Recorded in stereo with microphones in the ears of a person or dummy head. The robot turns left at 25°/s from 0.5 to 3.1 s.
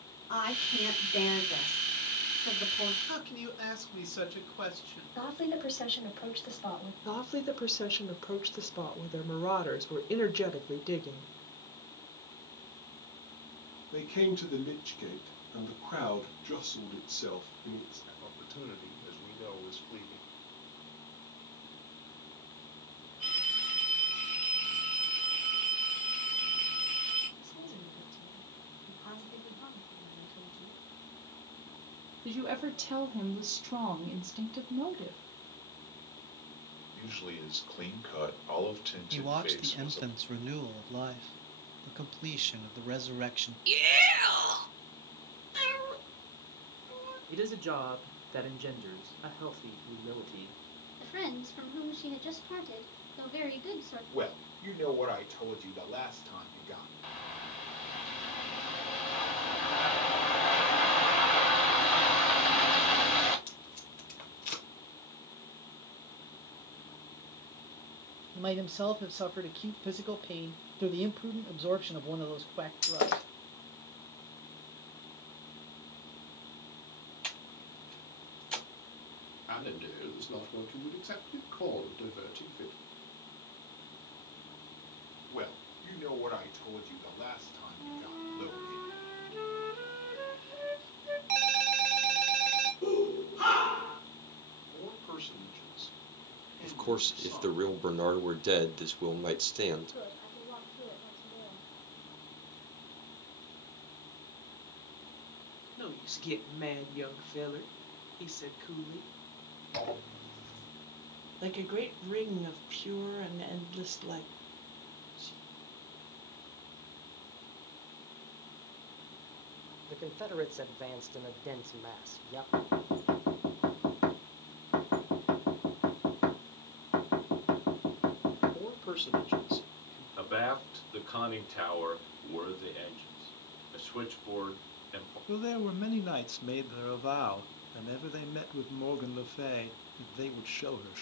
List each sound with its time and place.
0.3 s a woman speaking: 140° left, 2.5 m; by 3.0 s 75° left, 2.5 m
3.1 s a man speaking: 80° left, 1.6 m
5.2 s a woman speaking: 45° left (ahead or behind), 2.5 m
7.0 s a woman speaking: 10° left (ahead or behind), 0.7 m
13.9 s a man speaking: 70° left (ahead or behind), 1.8 m
18.2 s a man speaking: 65° left (ahead or behind), 3.5 m
23.2 s a phone ringing: 45° left (ahead or behind), 3 m
27.4 s a woman speaking: 45° left (ahead or behind), 2.5 m
32.2 s a woman speaking: 20° right (ahead or behind), 0.7 m
37.0 s a man speaking: 60° left (ahead or behind), 3 m
39.1 s a man speaking: 40° right (ahead or behind), 0.6 m
43.7 s a shout: 40° right (ahead or behind), 0.5 m
45.5 s a cat meowing: 60° left (ahead or behind), 2 m
47.3 s a woman speaking: 60° right (ahead or behind), 0.7 m
51.0 s a woman speaking: 65° left (ahead or behind), 2.0 m
54.1 s a man speaking: 35° left (ahead or behind), 2.0 m
57.0 s a bird: 40° left (ahead or behind), 1.7 m
63.5 s tape being pulled: 45° left (ahead or behind), 2.5 m
68.3 s a man speaking: 15° right (ahead or behind), 0.5 m
72.8 s breaking glass: 55° left (ahead or behind), 0.7 m
77.2 s breathing: centre (ahead or behind), 0.8 m
79.5 s a man speaking: 45° left (ahead or behind), 1.7 m
85.3 s a man speaking: 55° left (ahead or behind), 1.8 m
87.8 s a flute: 5° right (ahead or behind), 0.7 m
91.3 s a ringtone: 40° right (ahead or behind), 0.9 m
92.8 s a shout: 55° left (ahead or behind), 3 m
94.7 s a man speaking: 65° left (ahead or behind), 3 m
96.6 s a man speaking: 25° right (ahead or behind), 0.6 m
99.9 s a woman speaking: 30° left (ahead or behind), 2.5 m
105.8 s a woman speaking: 55° left (ahead or behind), 1.9 m
109.7 s a zipper: 30° left (ahead or behind), 1.9 m
111.4 s a woman speaking: 30° right (ahead or behind), 0.8 m
115.2 s whispering: 75° left (ahead or behind), 2.5 m
119.9 s a man speaking: 10° right (ahead or behind), 0.6 m
122.5 s knocking: 70° left (ahead or behind), 1.3 m
128.6 s a man speaking: 35° left (ahead or behind), 1.0 m
130.2 s a man speaking: 75° left (ahead or behind), 2.5 m
135.3 s a man speaking: 75° left (ahead or behind), 0.7 m